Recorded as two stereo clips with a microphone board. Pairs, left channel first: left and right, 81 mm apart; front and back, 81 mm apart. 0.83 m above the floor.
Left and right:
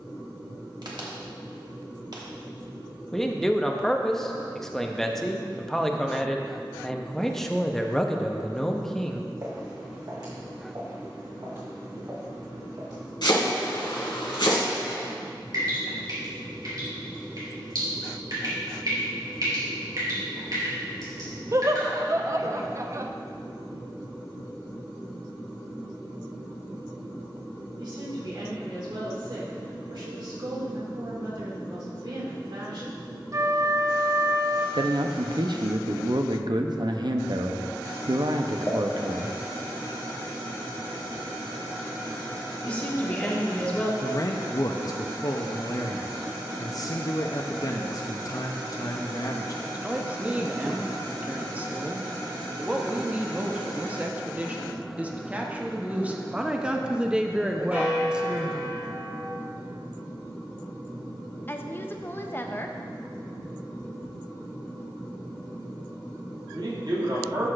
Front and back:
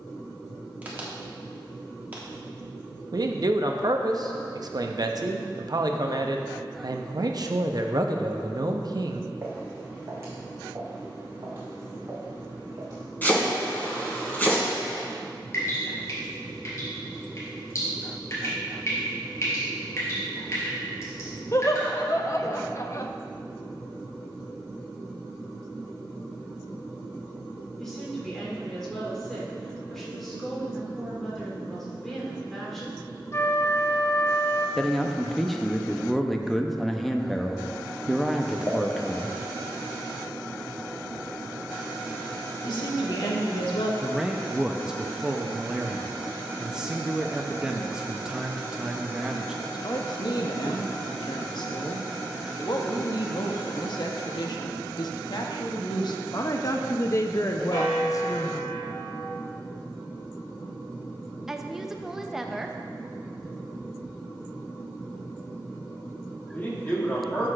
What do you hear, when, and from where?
0.8 s a crack: 110° right, 1.3 m
3.1 s a man speaking: 175° left, 0.7 m
9.4 s footsteps: 120° right, 2.5 m; by 13.0 s 130° right, 4.5 m
13.2 s chopping: 70° left, 2.5 m
15.5 s dripping: 50° right, 3 m
21.5 s laughter: 45° right, 0.6 m
27.8 s a woman speaking: 85° right, 3 m
33.3 s a flute: 50° right, 0.6 m
34.8 s a man speaking: 90° right, 0.6 m
38.7 s a pop: 40° left, 1.1 m
42.6 s a woman speaking: 15° left, 1.5 m
44.0 s a man speaking: 105° left, 0.5 m
49.7 s a woman speaking: 20° right, 0.9 m
56.3 s a woman speaking: 15° right, 0.5 m
57.7 s a bell: 20° right, 2.5 m
61.5 s a woman speaking: 105° left, 0.5 m
66.5 s a man speaking: 70° right, 1.9 m